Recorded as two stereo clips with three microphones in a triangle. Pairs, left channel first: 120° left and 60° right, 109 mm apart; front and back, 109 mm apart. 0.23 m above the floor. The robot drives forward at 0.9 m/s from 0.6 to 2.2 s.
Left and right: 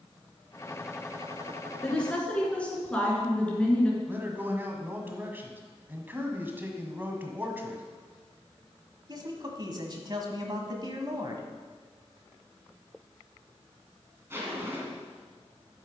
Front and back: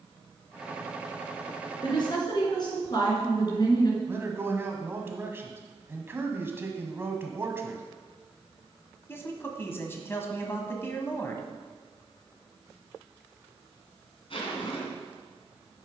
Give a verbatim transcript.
The necessity for supply from the dominion of Men are going out in all directions, and Kirby is taking the road to Wartree. Gives me cookies and she tells me about the dear Lord.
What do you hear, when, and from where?
1.8 s a woman speaking: 40° left, 3 m; by 4.0 s 45° left, 3 m
4.1 s a man speaking: 120° right, 1.5 m
9.1 s a man speaking: 55° right, 1.5 m
14.3 s a zipper: 5° left, 2.5 m